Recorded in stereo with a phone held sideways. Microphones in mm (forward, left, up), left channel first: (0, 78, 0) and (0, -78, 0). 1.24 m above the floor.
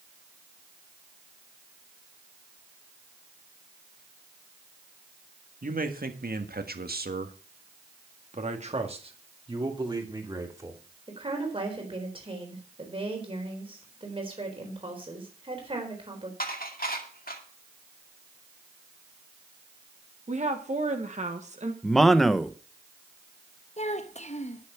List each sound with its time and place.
5.6 s a man speaking: 65° right (ahead or behind), 1.8 m; by 10.8 s 20° right (ahead or behind), 3 m
11.1 s a woman speaking: 35° right (ahead or behind), 4.5 m
16.4 s dishes clattering: 70° left (ahead or behind), 2 m
20.3 s a woman speaking: 50° right (ahead or behind), 1.5 m
21.8 s a man speaking: centre (ahead or behind), 0.9 m
23.8 s a child speaking: 45° left (ahead or behind), 1.2 m